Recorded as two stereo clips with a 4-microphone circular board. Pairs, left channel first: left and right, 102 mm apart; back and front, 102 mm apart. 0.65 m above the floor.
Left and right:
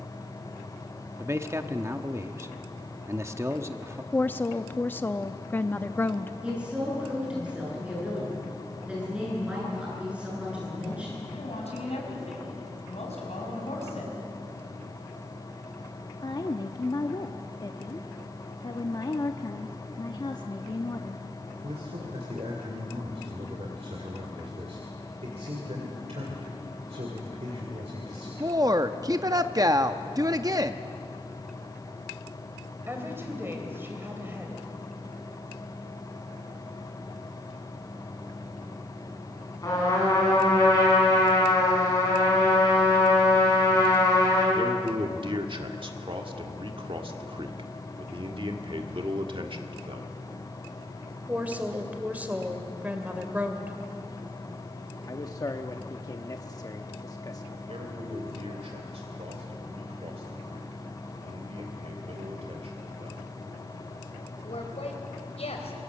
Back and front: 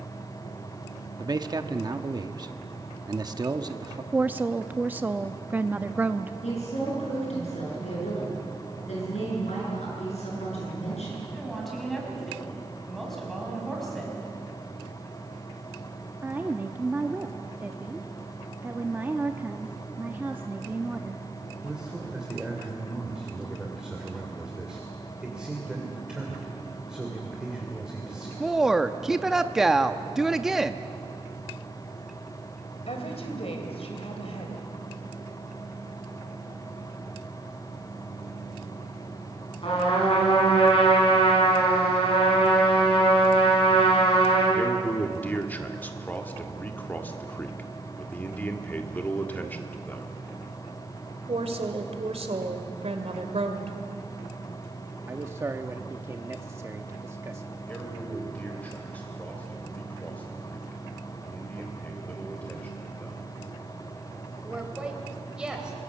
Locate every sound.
1.2 s a man speaking: 35° right, 0.9 m
4.1 s a woman speaking: 50° left, 0.5 m
6.4 s a woman speaking: 170° right, 9.5 m
11.3 s a woman speaking: 90° left, 5.5 m
16.2 s a woman speaking: 65° left, 0.8 m
21.6 s a man speaking: 80° right, 2.5 m
28.4 s a woman speaking: 85° right, 0.6 m
32.9 s a woman speaking: 160° right, 3.5 m
39.6 s a trumpet: 145° left, 7.5 m
44.5 s a man speaking: 110° right, 1.8 m
51.3 s a woman speaking: 15° right, 2.5 m
55.1 s a man speaking: 55° left, 0.7 m
57.7 s a man speaking: 105° right, 2.5 m
64.4 s a woman speaking: 80° left, 3.5 m